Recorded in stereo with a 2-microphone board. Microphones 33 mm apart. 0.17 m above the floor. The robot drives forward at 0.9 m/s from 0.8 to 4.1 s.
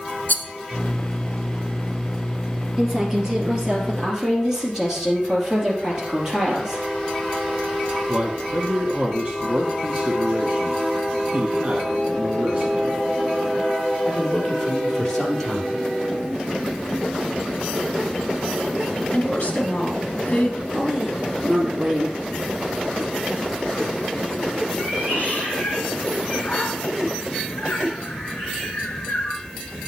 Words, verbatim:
Hence I content myself with offering this suggestion for further practical trials. Like every artist worth consideration, he had no recipe. I've been looking for you for some time. And worst of all, food only normally.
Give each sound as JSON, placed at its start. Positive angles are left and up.
{"t": 0.3, "sound": "a rattle", "side_deg": 55, "distance_m": 0.9}
{"t": 2.8, "sound": "a woman speaking", "side_deg": -20, "distance_m": 2.5}
{"t": 8.1, "sound": "a man speaking", "side_deg": -40, "distance_m": 1.7}
{"t": 14.1, "sound": "a man speaking", "side_deg": 15, "distance_m": 3.5}
{"t": 19.1, "sound": "a woman speaking", "side_deg": 40, "distance_m": 2.5}
{"t": 20.7, "sound": "a woman speaking", "side_deg": -20, "distance_m": 4.0}
{"t": 24.8, "sound": "a cat meowing", "side_deg": 50, "distance_m": 3.0}